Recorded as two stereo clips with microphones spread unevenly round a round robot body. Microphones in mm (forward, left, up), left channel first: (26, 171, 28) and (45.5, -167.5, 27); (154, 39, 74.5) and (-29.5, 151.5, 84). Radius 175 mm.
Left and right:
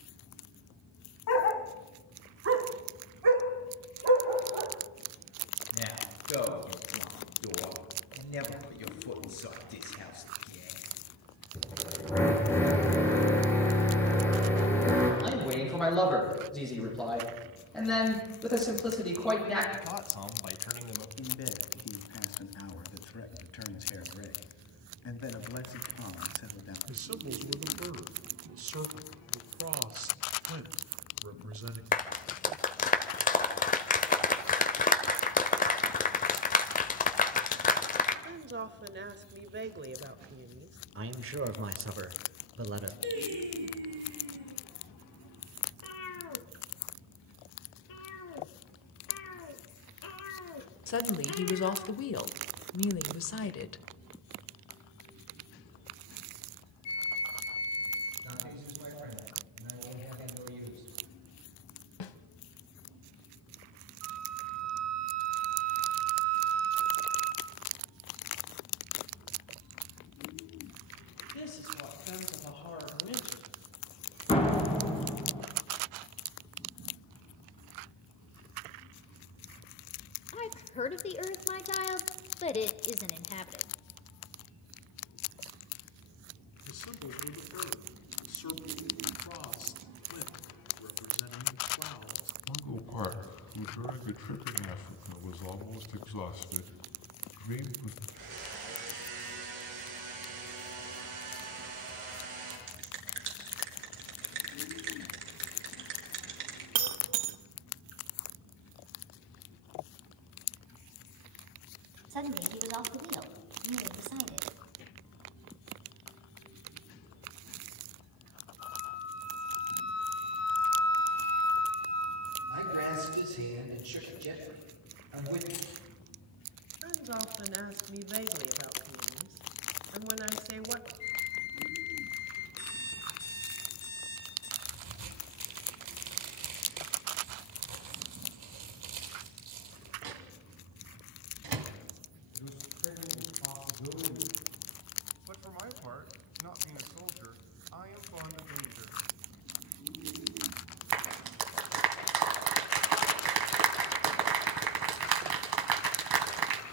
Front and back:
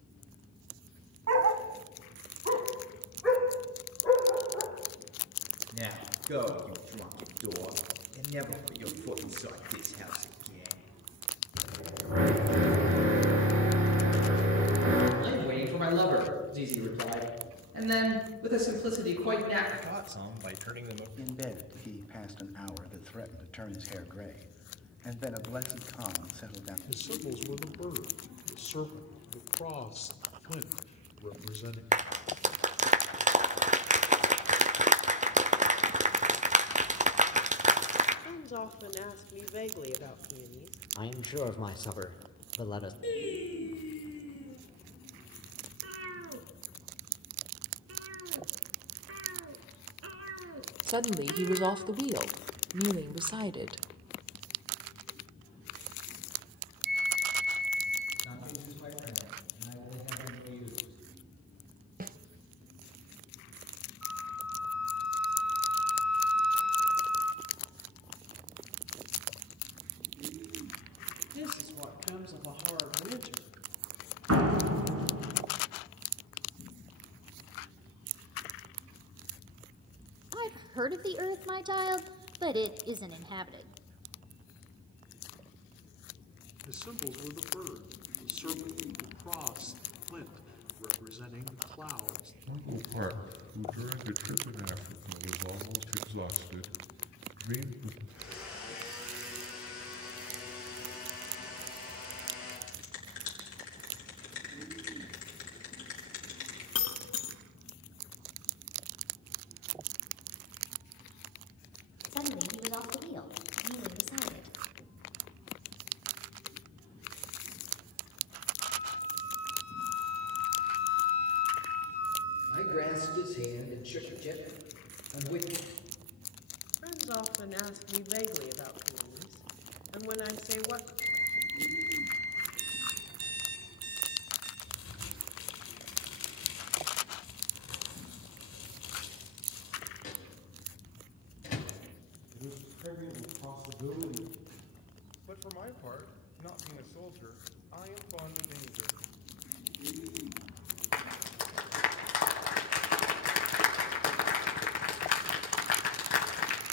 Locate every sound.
1.3 s a dog barking: 145° left, 1.2 m; by 4.7 s 110° right, 3.5 m
5.7 s a man speaking: 110° left, 6 m
11.6 s a drill: 175° left, 6 m
15.2 s a man speaking: straight behind, 9.5 m
19.7 s a man speaking: 120° left, 2.5 m
21.2 s a man speaking: 50° left, 3 m
26.9 s a man speaking: 70° right, 1.7 m
31.9 s a clap: 135° left, 1.3 m
38.2 s a woman speaking: 55° right, 1.3 m
41.0 s a man speaking: 80° right, 1.3 m
43.0 s singing: 75° right, 5.5 m
45.7 s a cat meowing: 130° left, 1.8 m
50.9 s a woman speaking: 90° left, 1.2 m
56.9 s a flute: 105° left, 5.5 m
58.2 s a man speaking: 85° right, 6 m
62.0 s a snare drum: 100° left, 1.4 m
64.0 s a flute: 125° right, 1.5 m
71.3 s a woman speaking: 110° left, 7 m
74.3 s a door slam: 165° left, 4 m
80.3 s a woman speaking: 120° left, 0.9 m
86.7 s a man speaking: 65° left, 3.5 m
92.5 s a man speaking: 120° left, 3 m
98.1 s a blender: 125° right, 6.5 m
102.7 s a finger snap: 90° right, 5 m
106.8 s breaking glass: 75° right, 1.1 m
112.1 s a woman speaking: 95° right, 2.5 m
118.6 s a flute: 160° left, 8 m
122.5 s a man speaking: 90° right, 7.5 m
125.5 s a camera shutter: 95° left, 9 m
126.8 s a woman speaking: 40° right, 1.7 m
131.0 s a flute: 45° left, 1.1 m
132.6 s an alarm clock: 175° left, 8.5 m
134.6 s a crack: 70° right, 4 m
140.0 s a microwave: 85° right, 2.0 m
142.3 s a man speaking: 110° left, 6 m
145.3 s a man speaking: 80° right, 1.7 m
150.9 s a clap: 85° right, 2.5 m